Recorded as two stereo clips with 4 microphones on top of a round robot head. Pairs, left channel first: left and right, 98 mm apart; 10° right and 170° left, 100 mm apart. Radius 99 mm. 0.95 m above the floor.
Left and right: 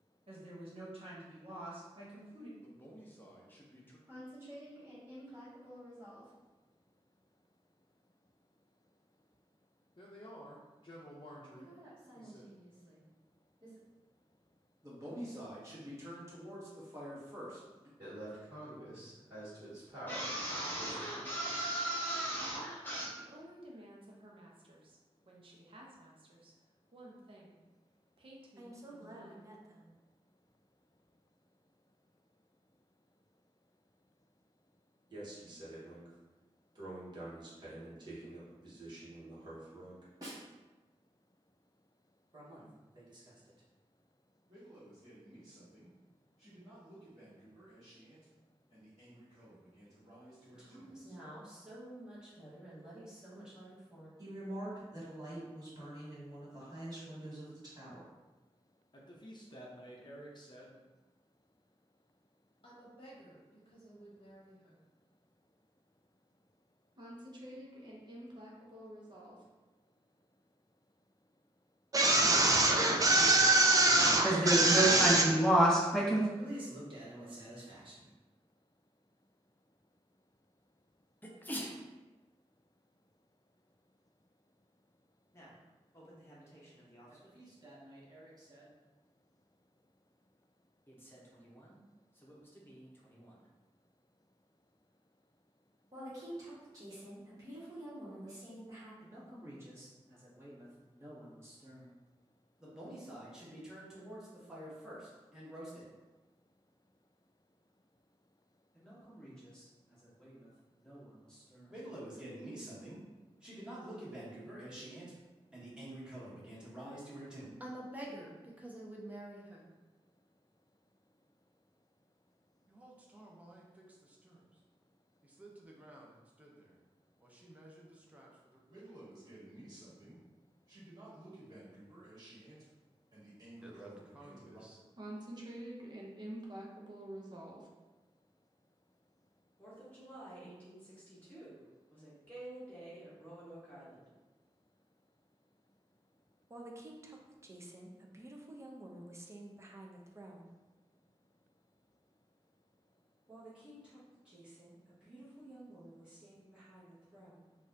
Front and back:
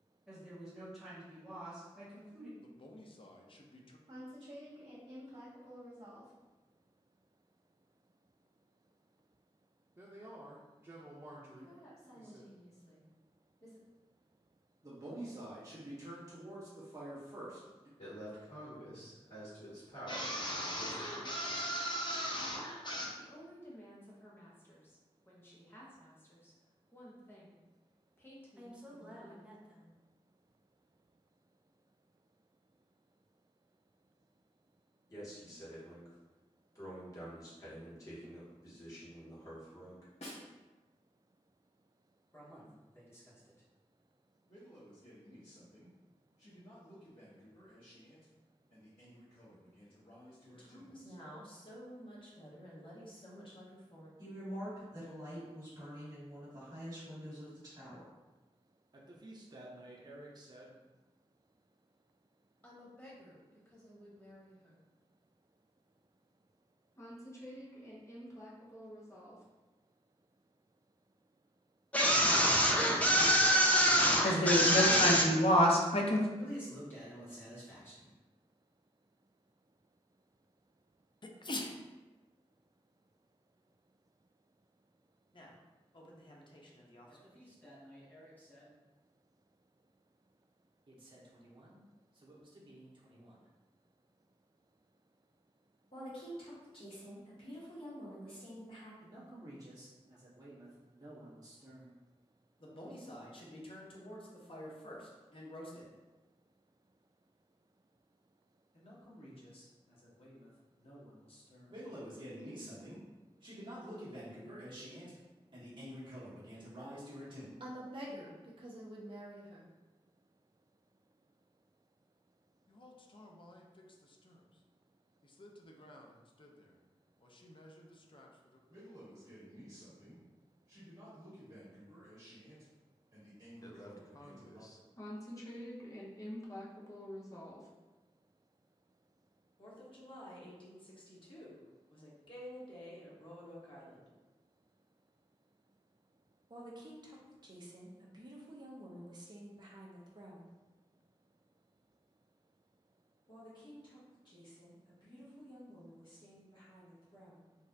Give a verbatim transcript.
As there was no time to be lost, I concluded the bony side should be concentrated and implacable resolve. There they are, General Marjorie. Got up simultaneously. This the bony side should be turned towards the fire first. It left congruous as to its power. The only demands of her masters, when she has masters, one thing. Paint me. I'm so glad I met them. Yes, he said it like throwing down his pen and taking up a position in the hearth rug. For a month, they discussed it. Nicola was getting me something. She did not look at Vancouver as she answered, and the angry color began to rise to her cheeks. Tom's now so much better, and Letty's so much like before. He remarked that a light was burning in one of the highest windows of the tower. At the feast that night, Eric said, I'm a beggar because I would marry her. Concentrated and implacable resolve. As there was no time to be lost, I completely looked at him with satisfaction. Now, open the habitation of the office. At the feast that night, Eric said, it said twenty-one, so it was to be twenty-one. While the king talked to Jason, a beautiful young woman was standing behind him. Malcolm Regis, as at Weymouth, no one was stirring. The bony side should be turned towards the fire first and roasted. In Malcolm Regis, as at Weymouth, no one was stirring. Nicola was getting me something. She did not look at Vancouver as she answered, and the angry color began to rise to her chin. I'm a beggar because I would marry her. You halt star while I fixed the stirrups. He slid to the ground and stood there, while she measured the straps for the... Nicola was getting me something. She did not look at Vancouver as she answered, and the anger left congruous. Concentrated and implacable resolve. fourth of July, eighteen sixty-two, was a gala day at Roanoke Island. While the king talked with Jason, a beautiful young woman was standing behind the throne. While the king talked with Jason, a beautiful young woman was standing behind the throne.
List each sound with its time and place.
0.3 s a woman speaking: 100° right, 1.2 m
2.6 s a man speaking: 20° left, 0.6 m
4.1 s a woman speaking: 155° right, 1.6 m
10.0 s a man speaking: 115° left, 0.6 m
11.5 s a woman speaking: 40° right, 1.2 m
14.8 s a man speaking: 140° right, 1.5 m
18.0 s a man speaking: 20° right, 1.9 m
20.1 s a scream: 25° left, 0.9 m
23.2 s a woman speaking: 75° right, 0.7 m
28.6 s a woman speaking: 120° right, 0.7 m
35.1 s a man speaking: 55° right, 1.2 m
40.2 s a snare drum: 30° right, 0.6 m
42.3 s a man speaking: 65° right, 1.2 m
44.5 s a man speaking: 35° right, 1.2 m
50.5 s a woman speaking: 10° right, 1.2 m
54.2 s a woman speaking: 135° right, 1.9 m
58.9 s a man speaking: 130° left, 0.6 m
62.6 s a woman speaking: 55° left, 0.9 m
67.0 s a woman speaking: 60° right, 0.8 m
71.9 s a scream: 75° right, 0.6 m
74.2 s a woman speaking: 5° left, 0.6 m
76.4 s a man speaking: 75° right, 1.2 m
81.2 s a sneeze: 20° left, 0.5 m
85.3 s a man speaking: 25° left, 0.8 m
87.1 s a man speaking: 75° right, 1.0 m
90.9 s a man speaking: 155° left, 0.8 m
95.9 s a woman speaking: 35° right, 1.4 m
99.0 s a man speaking: 150° right, 1.5 m
102.6 s a man speaking: 5° right, 0.8 m
108.7 s a man speaking: 5° left, 1.1 m
111.7 s a man speaking: 170° right, 1.5 m
117.6 s a woman speaking: 165° right, 0.8 m
122.7 s a man speaking: 15° right, 0.5 m
128.7 s a man speaking: 135° right, 1.7 m
133.6 s a man speaking: 15° right, 0.6 m
135.0 s a woman speaking: 60° right, 0.7 m
139.6 s a woman speaking: 15° left, 1.1 m
146.5 s a woman speaking: 150° right, 0.6 m
153.3 s a woman speaking: 15° right, 1.2 m